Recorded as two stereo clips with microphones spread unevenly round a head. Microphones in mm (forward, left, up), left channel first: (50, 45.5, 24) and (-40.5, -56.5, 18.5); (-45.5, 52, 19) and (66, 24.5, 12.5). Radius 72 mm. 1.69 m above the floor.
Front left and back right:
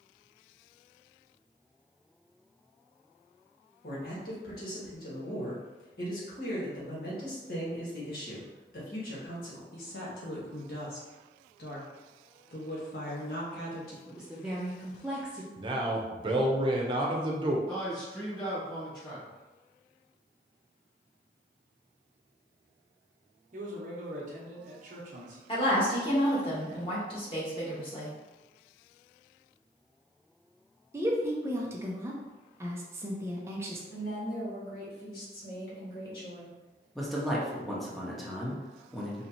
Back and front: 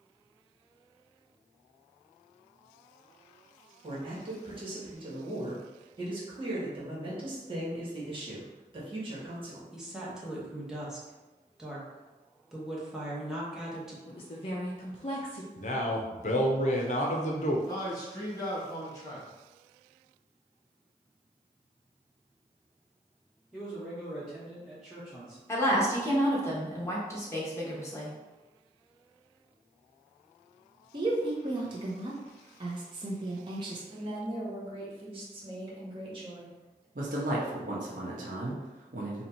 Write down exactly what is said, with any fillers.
For an active participant in the war, it is clear that the momentous thing is the issue, the future consequence. He sat till it grew dusk, dark. The wood fire not gathered to it was the very complexity. Now Belle ran out of the door. I streamed out upon the track. He was a regular attendant at church on Sunday. At last he came out of them and wiped his face vigorously. Do you think we ought to go up? Asked Cynthia anxiously. And then there were great feasts made and great joy. It was delightful once upon a time, when it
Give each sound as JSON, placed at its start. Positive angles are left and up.
{"t": 3.8, "sound": "a man speaking", "azimuth_deg": 30, "distance_m": 1.7}
{"t": 9.7, "sound": "a woman speaking", "azimuth_deg": 70, "distance_m": 1.1}
{"t": 14.1, "sound": "a woman speaking", "azimuth_deg": 145, "distance_m": 0.5}
{"t": 15.6, "sound": "a man speaking", "azimuth_deg": 170, "distance_m": 0.6}
{"t": 17.7, "sound": "a man speaking", "azimuth_deg": 110, "distance_m": 1.9}
{"t": 23.5, "sound": "a man speaking", "azimuth_deg": -100, "distance_m": 0.9}
{"t": 25.5, "sound": "a woman speaking", "azimuth_deg": 100, "distance_m": 1.4}
{"t": 30.9, "sound": "a woman speaking", "azimuth_deg": -65, "distance_m": 0.6}
{"t": 33.9, "sound": "a woman speaking", "azimuth_deg": 30, "distance_m": 1.7}
{"t": 37.0, "sound": "a man speaking", "azimuth_deg": -40, "distance_m": 1.0}